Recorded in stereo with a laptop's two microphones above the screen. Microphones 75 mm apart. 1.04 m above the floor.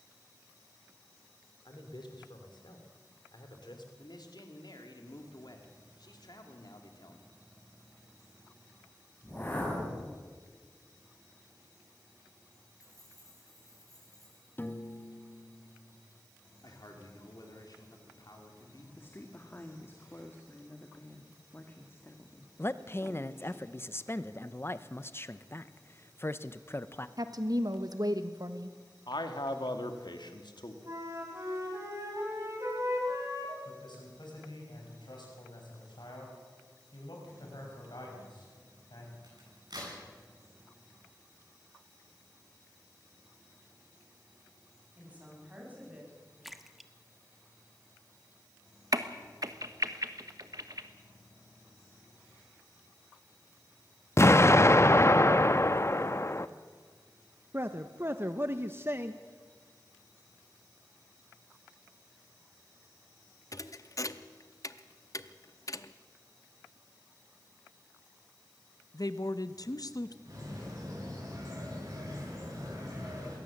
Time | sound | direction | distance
1.6 | a man speaking | 80° left | 3 m
4.0 | a man speaking | 65° left (ahead or behind) | 2.5 m
9.2 | a whoosh | 25° left (ahead or behind) | 7.5 m
12.8 | keys jangling | 55° left (ahead or behind) | 8 m
14.6 | a piano | 30° left (ahead or behind) | 1.6 m
16.6 | a man speaking | 60° left (ahead or behind) | 3 m
19.0 | a woman speaking | 30° left (ahead or behind) | 1.8 m
22.6 | a man speaking | 35° left (ahead or behind) | 0.6 m
27.2 | a woman speaking | 55° right (ahead or behind) | 1.4 m
29.1 | a man speaking | 80° left | 1.7 m
30.8 | a flute | 45° right (ahead or behind) | 3.5 m
33.6 | a man speaking | 80° left | 6.5 m
39.2 | a crack | 60° right (ahead or behind) | 10 m
45.0 | a woman speaking | 20° right (ahead or behind) | 8.5 m
46.4 | a splash | centre (ahead or behind) | 1.2 m
48.9 | a crack | 50° right (ahead or behind) | 1.1 m
54.2 | an explosion | 35° left (ahead or behind) | 0.7 m
57.5 | a man speaking | 30° right (ahead or behind) | 0.8 m
63.5 | a thud | 45° left (ahead or behind) | 0.6 m
68.9 | a woman speaking | 55° left (ahead or behind) | 0.7 m
70.2 | a bird | 50° right (ahead or behind) | 9.5 m